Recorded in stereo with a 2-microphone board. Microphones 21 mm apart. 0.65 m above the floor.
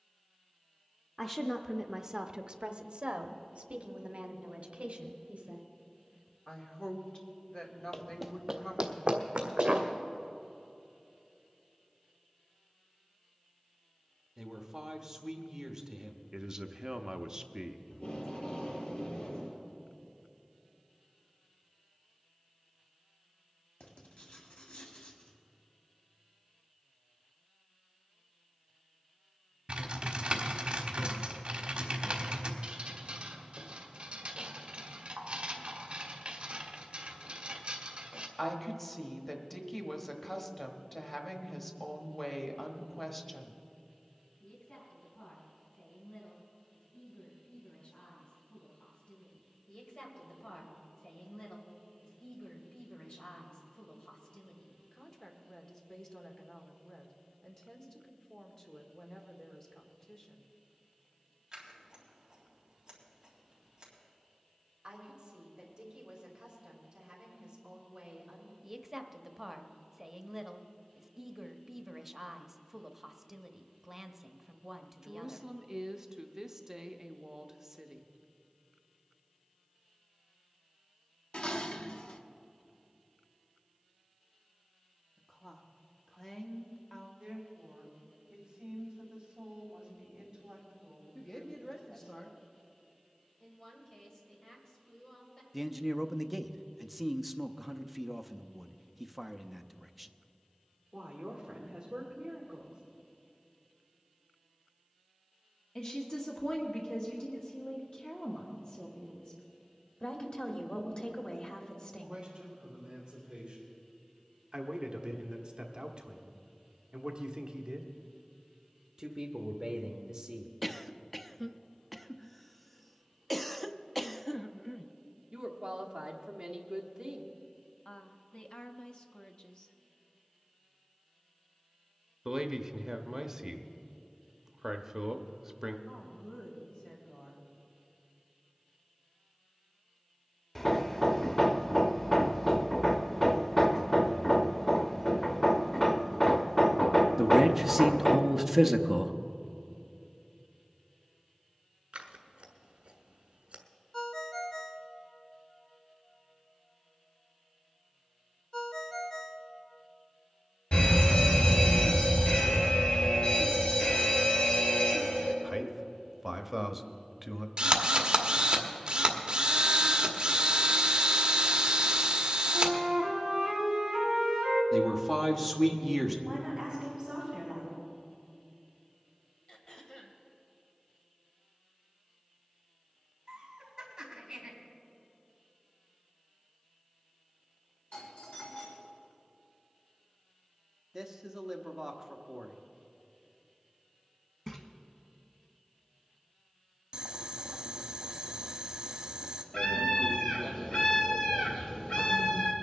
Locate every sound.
1.2 s a woman speaking: 20° left (ahead or behind), 0.7 m; by 6.4 s 70° right (ahead or behind), 2.5 m
6.5 s a woman speaking: 40° left (ahead or behind), 1.9 m
7.9 s running footsteps: 25° left (ahead or behind), 0.7 m; by 9.9 s 55° right (ahead or behind), 2 m
14.4 s a man speaking: 25° right (ahead or behind), 1.1 m
16.3 s a man speaking: 30° right (ahead or behind), 0.7 m
17.9 s tape being pulled: 80° left, 4 m
23.8 s writing: 80° left, 1.8 m
29.7 s typing on a keyboard: 50° right (ahead or behind), 1.3 m
32.6 s dripping: 55° right (ahead or behind), 1.3 m
38.4 s a woman speaking: 10° left (ahead or behind), 1.2 m
44.4 s a woman speaking: 60° left (ahead or behind), 4.5 m
49.7 s a woman speaking: 50° left (ahead or behind), 3 m
54.9 s a woman speaking: 20° left (ahead or behind), 1.5 m
61.5 s scissors: 25° right (ahead or behind), 3.5 m
64.8 s a woman speaking: 35° right (ahead or behind), 3 m
68.6 s a woman speaking: 15° right (ahead or behind), 0.8 m
75.0 s a woman speaking: 25° right (ahead or behind), 0.7 m
81.3 s dishes clattering: 50° left (ahead or behind), 0.8 m
85.2 s a woman speaking: 20° left (ahead or behind), 1.2 m
87.2 s a woman speaking: 35° right (ahead or behind), 4 m
91.2 s a man speaking: 20° left (ahead or behind), 1.0 m
93.4 s a woman speaking: 30° left (ahead or behind), 2.5 m
95.5 s a man speaking: 5° right (ahead or behind), 0.6 m
100.9 s a woman speaking: 40° right (ahead or behind), 1.7 m
105.8 s a woman speaking: 35° left (ahead or behind), 1.3 m
110.0 s a woman speaking: 50° left (ahead or behind), 1.9 m
111.9 s a man speaking: 35° right (ahead or behind), 3 m
114.5 s a man speaking: 45° right (ahead or behind), 1.4 m
119.0 s a man speaking: 30° right (ahead or behind), 0.9 m
120.6 s a cough: 5° left (ahead or behind), 0.6 m
125.3 s a woman speaking: 35° right (ahead or behind), 1.4 m
127.8 s a woman speaking: 45° left (ahead or behind), 0.8 m
132.2 s a man speaking: 20° right (ahead or behind), 0.7 m
135.9 s a woman speaking: 45° left (ahead or behind), 3.5 m
140.6 s hammering: 15° left (ahead or behind), 0.7 m
147.2 s a man speaking: 15° right (ahead or behind), 0.6 m
151.9 s scissors: 60° right (ahead or behind), 1.2 m
153.9 s a ringtone: 20° left (ahead or behind), 0.7 m
160.7 s a fire alarm: 60° left (ahead or behind), 4.5 m
165.4 s a man speaking: 10° right (ahead or behind), 0.8 m
167.6 s a drill: 45° right (ahead or behind), 1.1 m
172.5 s a flute: centre (ahead or behind), 4.5 m
174.7 s a man speaking: 5° left (ahead or behind), 1.2 m
176.2 s a woman speaking: 5° right (ahead or behind), 4.5 m
179.5 s throat clearing: 40° left (ahead or behind), 1.6 m
183.3 s laughter: 25° right (ahead or behind), 4.5 m
187.9 s a doorbell: 70° left (ahead or behind), 3 m
190.9 s a man speaking: 20° right (ahead or behind), 1.2 m
194.5 s a splash: 20° left (ahead or behind), 1.4 m
196.9 s boiling: 40° right (ahead or behind), 1.1 m
199.5 s a scream: 55° left (ahead or behind), 5 m